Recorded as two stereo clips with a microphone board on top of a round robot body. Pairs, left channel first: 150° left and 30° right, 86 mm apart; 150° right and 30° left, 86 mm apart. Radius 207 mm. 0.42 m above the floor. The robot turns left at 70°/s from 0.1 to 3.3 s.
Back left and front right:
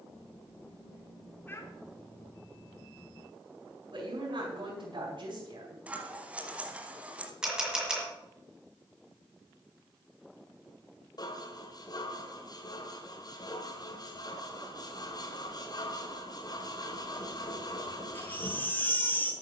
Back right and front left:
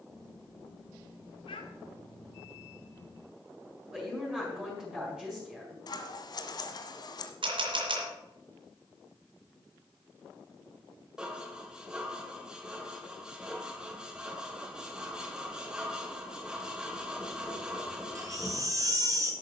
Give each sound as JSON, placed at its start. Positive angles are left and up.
{"t": 1.5, "sound": "a child speaking", "azimuth_deg": -145, "distance_m": 2.5}
{"t": 3.9, "sound": "a woman speaking", "azimuth_deg": -50, "distance_m": 5.0}
{"t": 5.9, "sound": "scissors", "azimuth_deg": -105, "distance_m": 1.1}
{"t": 7.4, "sound": "a camera shutter", "azimuth_deg": 50, "distance_m": 3.0}
{"t": 11.2, "sound": "dishes clattering", "azimuth_deg": 110, "distance_m": 2.0}
{"t": 18.1, "sound": "a baby crying", "azimuth_deg": 80, "distance_m": 3.0}